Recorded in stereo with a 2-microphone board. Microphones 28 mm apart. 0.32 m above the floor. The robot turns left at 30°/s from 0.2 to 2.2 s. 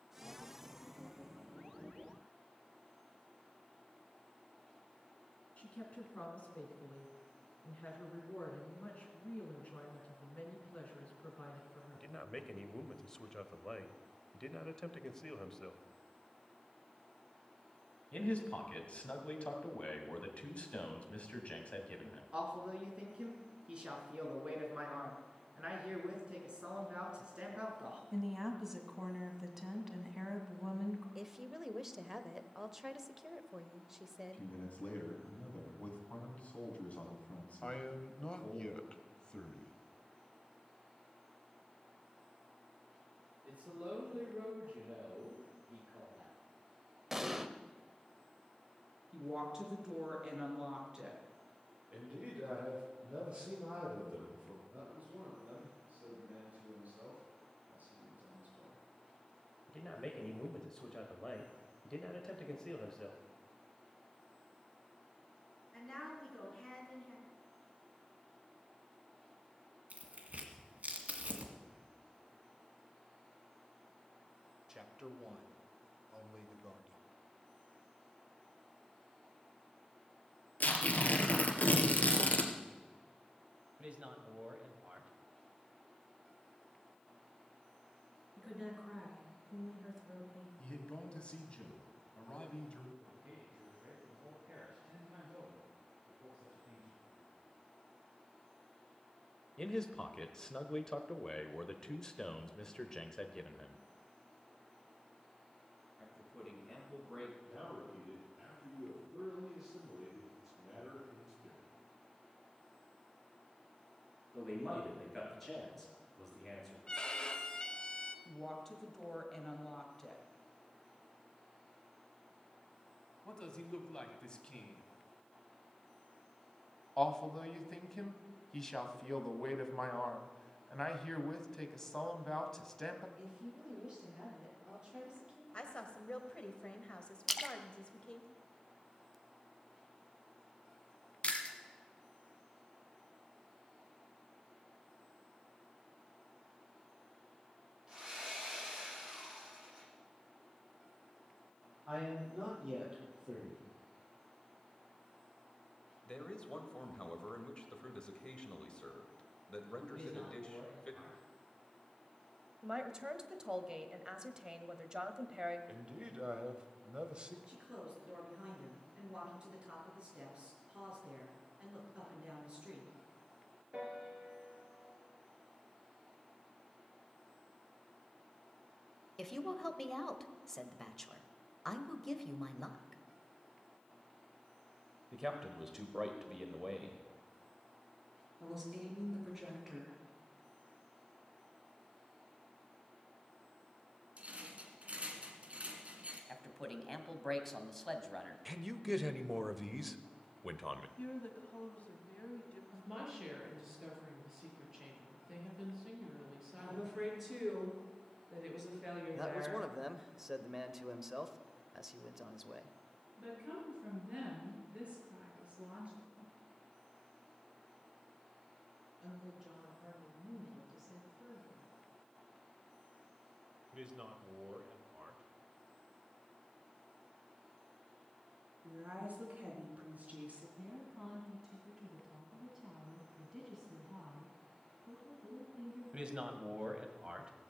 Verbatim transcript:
She kept her promise faithfully and had her reward in much real enjoyment of the many pleasures provided for her. He did not make any movement to switch off the light. He did not attempt to conceal himself. In his pocket, snugly tucked away, were the two stones Mister Jenks had given him. Awful though you think him, he shall feel the weight of my arm, and I herewith take a solemn vow to stamp out the... In the opposite corner of the tent, an Arab woman... If you really wish to have it, I'll try to secure it for you, she said. A few minutes later, another, with armed soldiers on the front seat. I am not yet thirty. It's a lonely road, you know, he called out. He walked to the door and unlocked it. Indeed, I have never seen either of them before. That was one of them, said the man to himself, as he was on his way. He did not make any movement to switch out the light. He did not attempt to conceal himself. And now we go hand in hand. Chapter one, Only the Guardian. Is not war and art. He could not cry, only her throat pain. He had gone to see Joe, arriving to engage with the whole parish ten times over before such things. In his pocket, snugly tucked away, were the two stones Mister Jenks had given him. After putting ample break, now repeated, after you have thoroughly assimilated its matter and spirit. Well, they might if they got the chance, was the answer. He walked to the door and unlocked it. What does he look like, this king? Awful though you think him, he shall feel the weight of my arm, and I herewith take a solemn vow to stamp it. If you really wish to have it, I'll try to secure it. I saw some real pretty frame houses with gardens as we came. I am not yet thirty. There is one form, however, in which the fruit is occasionally served, that renders it a dish fit. You might return to the toll gate and ascertain whether Jonathan Perry... Indeed, I have never seen... She closed the door behind him, and walking to the top of the steps, paused there, and looked up and down the street. If you will help me out, said the bachelor, I will give you my luck. The captain was too bright to be in the way. I was aiming the projector. After putting ample brakes on the sledge runner. Can you get any more of these? Went on. Here the colors are very different. My share in discovering the secret chamber. They have been singularly silent. I'm afraid, too, that it was a failure. That there. was one of them, said the man to himself, as he went on his way. But coming from them, this crack is logical. Uncle John hardly knew what to say further. It is not war and art. Your eyes look heavy, Prince Jason. Thereupon he took her to the top of the tower, prodigiously high, put her little finger... It is not war and art.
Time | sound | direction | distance
5.6 | a woman speaking | 50° left (ahead or behind) | 3.5 m
11.9 | a man speaking | 20° left (ahead or behind) | 1.0 m
18.1 | a man speaking | 50° left (ahead or behind) | 2.5 m
22.3 | a man speaking | 35° right (ahead or behind) | 4 m
28.1 | a woman speaking | 10° right (ahead or behind) | 2 m
31.1 | a woman speaking | 10° right (ahead or behind) | 0.9 m
34.3 | a man speaking | 55° left (ahead or behind) | 3 m
37.6 | a man speaking | 35° left (ahead or behind) | 1.3 m
43.5 | a man speaking | 50° right (ahead or behind) | 6 m
47.1 | an explosion | 15° right (ahead or behind) | 0.9 m
49.1 | a woman speaking | 20° right (ahead or behind) | 4 m
51.9 | a man speaking | 35° right (ahead or behind) | 6 m
54.7 | a man speaking | 70° right (ahead or behind) | 4.5 m
59.7 | a man speaking | 20° left (ahead or behind) | 1.4 m
65.7 | a woman speaking | 10° left (ahead or behind) | 4.5 m
69.9 | tearing paper | 60° right (ahead or behind) | 1.9 m
74.7 | a man speaking | 20° right (ahead or behind) | 1.5 m
80.6 | tearing paper | 70° left (ahead or behind) | 1.8 m
83.8 | a man speaking | 45° right (ahead or behind) | 2.0 m
88.4 | a woman speaking | centre (ahead or behind) | 4.5 m
90.6 | a man speaking | 40° left (ahead or behind) | 1.9 m
93.0 | a man speaking | 65° right (ahead or behind) | 6.5 m
99.6 | a man speaking | 25° left (ahead or behind) | 0.9 m
106.0 | a man speaking | centre (ahead or behind) | 3.5 m
107.4 | a man speaking | 25° right (ahead or behind) | 8.5 m
114.3 | a man speaking | 5° left (ahead or behind) | 5.5 m
116.9 | a violin | 35° left (ahead or behind) | 1.3 m
118.2 | a woman speaking | 15° left (ahead or behind) | 2 m
123.2 | a man speaking | 30° left (ahead or behind) | 2 m
127.0 | a man speaking | 15° left (ahead or behind) | 1.6 m
133.2 | a woman speaking | 30° right (ahead or behind) | 6.5 m
135.5 | a woman speaking | 40° left (ahead or behind) | 1.7 m
137.3 | a splash | 10° left (ahead or behind) | 0.8 m
141.2 | chewing | 45° left (ahead or behind) | 2.0 m
147.9 | sawing | 20° right (ahead or behind) | 9 m
151.9 | a man speaking | 25° right (ahead or behind) | 8 m
156.1 | a man speaking | 35° left (ahead or behind) | 1.7 m
159.9 | a man speaking | centre (ahead or behind) | 3.5 m
162.6 | a woman speaking | 25° right (ahead or behind) | 1.3 m
165.7 | a man speaking | 35° right (ahead or behind) | 1.4 m
167.5 | a man speaking | 35° right (ahead or behind) | 5.5 m
173.7 | a piano | 40° right (ahead or behind) | 5 m
179.2 | a woman speaking | 15° left (ahead or behind) | 1.2 m
185.1 | a man speaking | 10° right (ahead or behind) | 1.2 m
188.4 | a woman speaking | 10° right (ahead or behind) | 5.5 m
194.2 | a rattle | 50° right (ahead or behind) | 1.7 m
196.3 | a man speaking | 10° left (ahead or behind) | 1.7 m
198.4 | a man speaking | centre (ahead or behind) | 0.9 m
201.0 | a woman speaking | 60° left (ahead or behind) | 1.8 m
202.7 | a woman speaking | 15° right (ahead or behind) | 5.5 m
206.6 | a woman speaking | 5° right (ahead or behind) | 5.5 m
209.1 | a man speaking | 10° right (ahead or behind) | 0.9 m
213.2 | a woman speaking | 45° right (ahead or behind) | 6 m
219.0 | a woman speaking | 15° right (ahead or behind) | 7.5 m
223.7 | a man speaking | 35° right (ahead or behind) | 1.4 m
228.6 | a woman speaking | 65° right (ahead or behind) | 4 m
230.6 | a woman speaking | 10° right (ahead or behind) | 2 m
235.9 | a man speaking | 35° right (ahead or behind) | 1.9 m